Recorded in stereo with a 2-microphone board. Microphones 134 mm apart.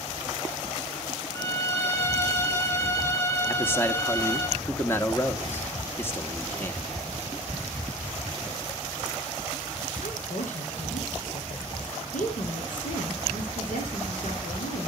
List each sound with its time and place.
1.3 s a violin: 20° left (ahead or behind), 3.5 m
3.5 s a man speaking: 15° left (ahead or behind), 1.1 m
10.0 s a woman speaking: 80° left, 6.5 m